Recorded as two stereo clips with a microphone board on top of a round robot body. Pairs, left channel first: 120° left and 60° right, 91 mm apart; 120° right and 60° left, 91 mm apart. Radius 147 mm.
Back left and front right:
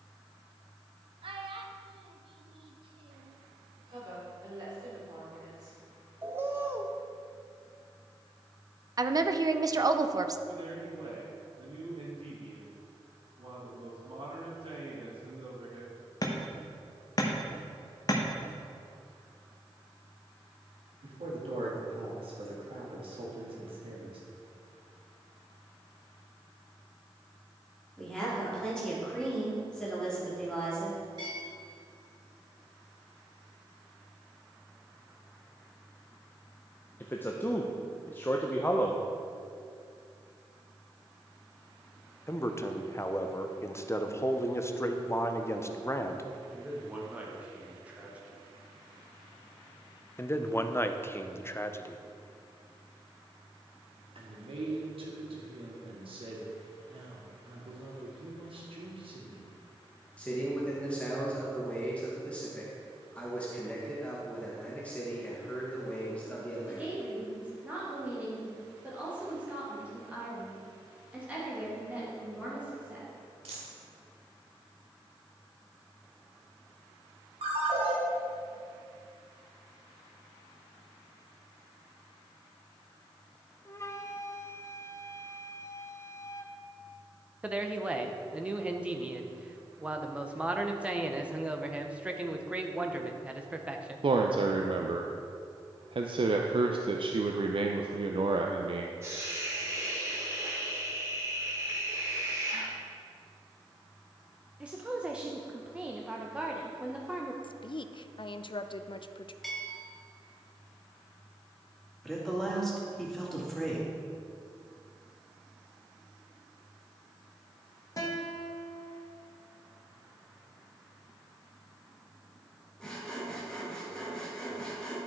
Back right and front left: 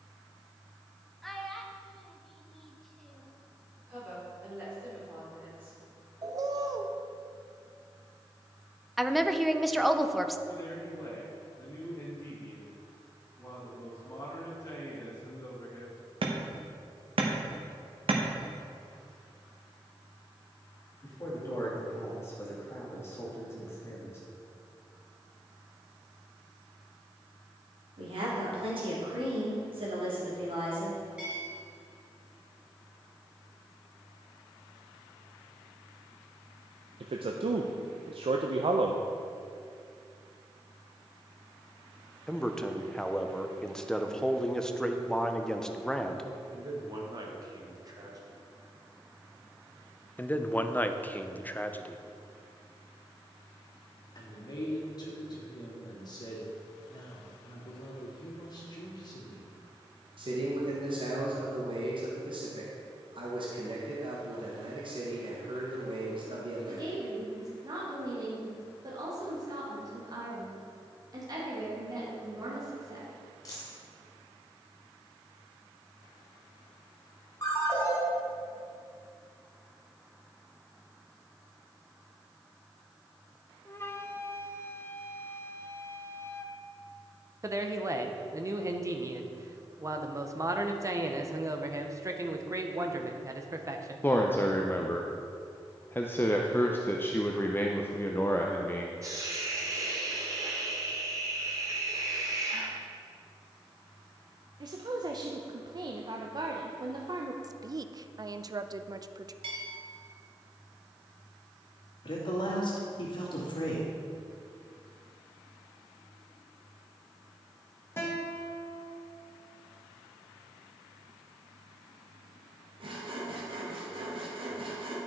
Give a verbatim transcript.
How about a lesson of confidence? I remember hearing Mister Oglethorpe's. Clearing Clay, the new N T game, one of the most modern and tiny denizens over here. Before the door could close was a crowd of soldiers on the stairs. We have got plenty of cream, said Elizabeth Eliza. If it's a tube, it's sure to be hollow. Pemberton, however, instead of holding a straight line against Grant, and then one night came the tragedy. And then one night came the tragedy. And the maiden took to him and said, "Now, my beloved, you must drink to me." Sitting within the sounds of the waves of the Pacific, I was connected up with Atlantic City and heard the waves of the The Atlantic. gay boomed, not only in England, but also in Scotland and Ireland, and everywhere he met with enormous success. So there he lay, the new Endymion, while the most modern of Dianas hung over him, stricken with great wonderment at his perfection. Florence, I remember, had said at first that she would remain with Leonora and me. I suppose I shouldn't complain about a garden when the farmer... Yeek, I interrupted much perturbed. But at the last, he felt afraid.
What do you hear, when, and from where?
1.2 s a child speaking: 30° right, 1.0 m
3.9 s a woman speaking: 15° right, 4 m
6.2 s a bird: 10° left, 0.6 m
9.0 s a woman speaking: 30° right, 0.7 m
10.5 s a man speaking: 65° right, 2.5 m
16.2 s hammering: 75° left, 1.2 m
21.0 s a man speaking: 60° right, 3 m
28.0 s a woman speaking: 40° left, 3.5 m
31.2 s a bell: 20° right, 3.5 m
37.0 s a man speaking: 55° left, 0.7 m
42.3 s a man speaking: 160° left, 0.9 m
46.5 s a man speaking: 15° left, 2.0 m
50.2 s a man speaking: 175° left, 0.7 m
54.1 s a man speaking: 75° right, 2.5 m
60.2 s a man speaking: 45° left, 1.5 m
66.7 s a woman speaking: 15° left, 2 m
73.5 s a dropped coin: 70° right, 1.1 m
77.4 s a ringtone: 65° right, 2.0 m
83.7 s a flute: straight behind, 0.8 m
87.4 s a man speaking: 15° left, 1.0 m
94.0 s a man speaking: 55° right, 0.7 m
99.0 s a hiss: 5° left, 1.0 m
104.6 s a woman speaking: 20° left, 0.7 m
107.4 s a woman speaking: 100° left, 0.6 m
109.4 s a bell: 30° left, 1.0 m
112.0 s a man speaking: 155° right, 2.5 m
118.0 s a guitar: 175° left, 1.3 m
122.8 s sawing: 40° left, 2 m